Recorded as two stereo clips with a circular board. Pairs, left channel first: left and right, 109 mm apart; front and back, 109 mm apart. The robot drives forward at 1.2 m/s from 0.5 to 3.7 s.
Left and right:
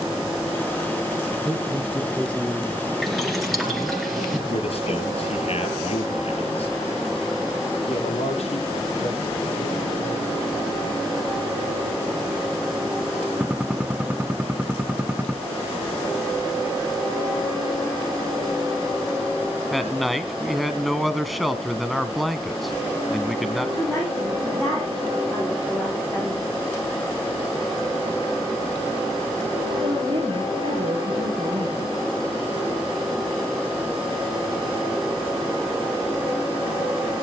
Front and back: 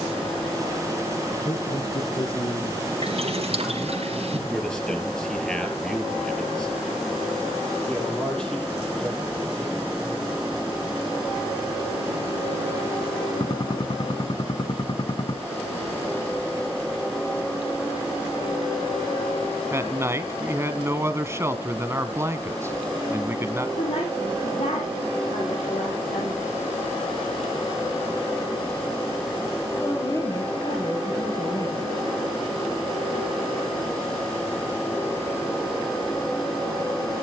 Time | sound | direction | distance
1.4 | a man speaking | 10° left | 3 m
3.0 | boiling | straight behind | 3 m
4.5 | a man speaking | 85° left | 4 m
7.9 | a man speaking | 80° left | 6.5 m
13.4 | a gunshot | 20° right | 0.6 m
19.7 | a man speaking | straight behind | 1.1 m
23.8 | a woman speaking | straight ahead | 7.5 m
29.7 | a woman speaking | 55° right | 4 m